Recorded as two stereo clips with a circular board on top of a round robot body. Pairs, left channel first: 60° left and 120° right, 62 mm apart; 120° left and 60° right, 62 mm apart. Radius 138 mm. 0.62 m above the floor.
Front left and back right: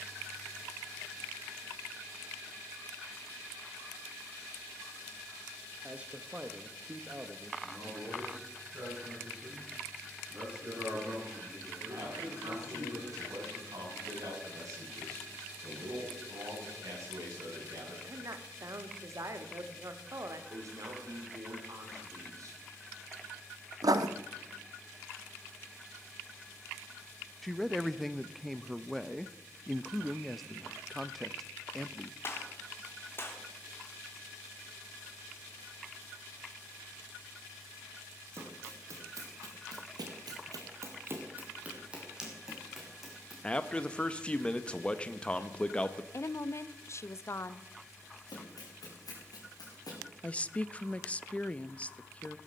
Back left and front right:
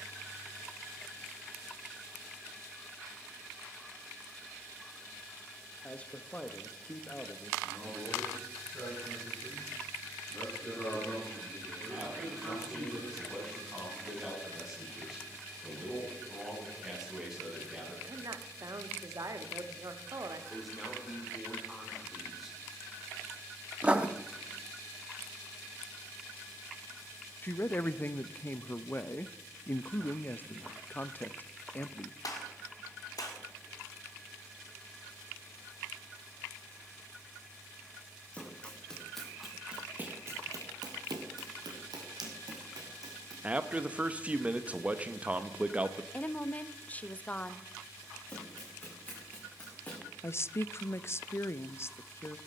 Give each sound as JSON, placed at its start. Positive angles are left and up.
{"t": 5.8, "sound": "a man speaking", "azimuth_deg": 180, "distance_m": 1.0}
{"t": 7.6, "sound": "a man speaking", "azimuth_deg": 175, "distance_m": 9.0}
{"t": 11.9, "sound": "a man speaking", "azimuth_deg": -145, "distance_m": 6.5}
{"t": 18.0, "sound": "a woman speaking", "azimuth_deg": -85, "distance_m": 1.4}
{"t": 20.5, "sound": "a man speaking", "azimuth_deg": -145, "distance_m": 3.5}
{"t": 23.8, "sound": "writing", "azimuth_deg": -130, "distance_m": 0.8}
{"t": 27.4, "sound": "a man speaking", "azimuth_deg": 150, "distance_m": 0.6}
{"t": 32.2, "sound": "a gunshot", "azimuth_deg": 110, "distance_m": 2.5}
{"t": 38.3, "sound": "running footsteps", "azimuth_deg": -170, "distance_m": 2.5}
{"t": 43.4, "sound": "a man speaking", "azimuth_deg": -5, "distance_m": 0.8}
{"t": 46.1, "sound": "a woman speaking", "azimuth_deg": 60, "distance_m": 0.7}
{"t": 48.3, "sound": "running footsteps", "azimuth_deg": 55, "distance_m": 4.5}
{"t": 50.2, "sound": "a woman speaking", "azimuth_deg": 115, "distance_m": 0.6}